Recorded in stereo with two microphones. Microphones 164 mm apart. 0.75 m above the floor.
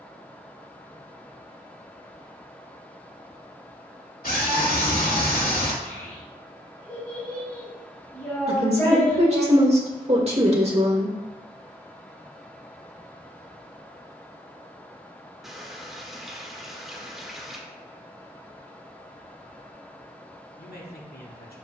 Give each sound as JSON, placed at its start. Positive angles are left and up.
{"t": 4.2, "sound": "a scream", "side_deg": 65, "distance_m": 2.5}
{"t": 5.8, "sound": "a child speaking", "side_deg": 15, "distance_m": 2.5}
{"t": 8.5, "sound": "a woman speaking", "side_deg": -40, "distance_m": 2.0}
{"t": 15.4, "sound": "a running tap", "side_deg": 0, "distance_m": 1.3}
{"t": 20.6, "sound": "a man speaking", "side_deg": 70, "distance_m": 1.5}